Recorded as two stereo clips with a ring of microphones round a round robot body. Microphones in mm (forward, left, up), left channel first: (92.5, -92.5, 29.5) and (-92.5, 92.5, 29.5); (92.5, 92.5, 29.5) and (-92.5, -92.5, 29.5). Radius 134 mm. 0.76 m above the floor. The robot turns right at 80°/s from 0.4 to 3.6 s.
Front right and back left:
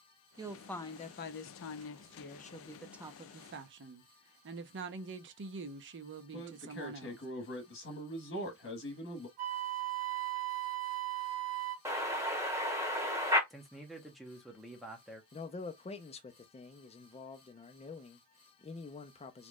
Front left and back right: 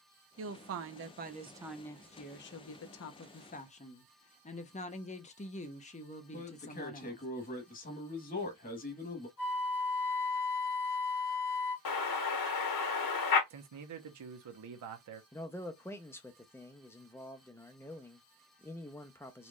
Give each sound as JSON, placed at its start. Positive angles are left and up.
{"t": 0.4, "sound": "a woman speaking", "azimuth_deg": -155, "distance_m": 0.7}
{"t": 6.3, "sound": "a man speaking", "azimuth_deg": -5, "distance_m": 1.1}
{"t": 9.4, "sound": "a flute", "azimuth_deg": 100, "distance_m": 2.5}
{"t": 11.8, "sound": "an explosion", "azimuth_deg": 55, "distance_m": 1.4}
{"t": 13.5, "sound": "a man speaking", "azimuth_deg": -135, "distance_m": 0.8}
{"t": 15.3, "sound": "a man speaking", "azimuth_deg": -25, "distance_m": 0.5}